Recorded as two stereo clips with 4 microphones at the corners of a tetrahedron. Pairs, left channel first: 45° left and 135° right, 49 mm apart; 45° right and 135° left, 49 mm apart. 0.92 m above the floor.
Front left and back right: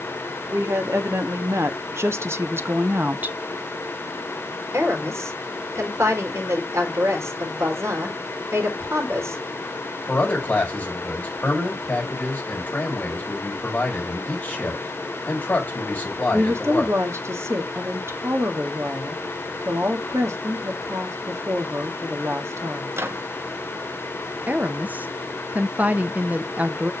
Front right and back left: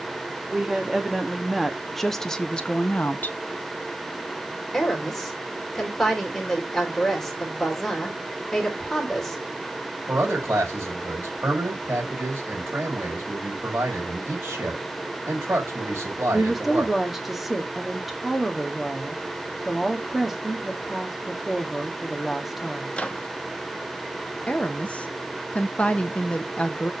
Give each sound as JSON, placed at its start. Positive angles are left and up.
{"t": 0.5, "sound": "a woman speaking", "azimuth_deg": -150, "distance_m": 1.8}
{"t": 4.7, "sound": "a woman speaking", "azimuth_deg": -125, "distance_m": 4.0}
{"t": 10.1, "sound": "a man speaking", "azimuth_deg": 100, "distance_m": 5.5}
{"t": 16.3, "sound": "a woman speaking", "azimuth_deg": -140, "distance_m": 1.8}
{"t": 22.9, "sound": "a microwave", "azimuth_deg": -110, "distance_m": 1.0}
{"t": 24.5, "sound": "a woman speaking", "azimuth_deg": -95, "distance_m": 0.8}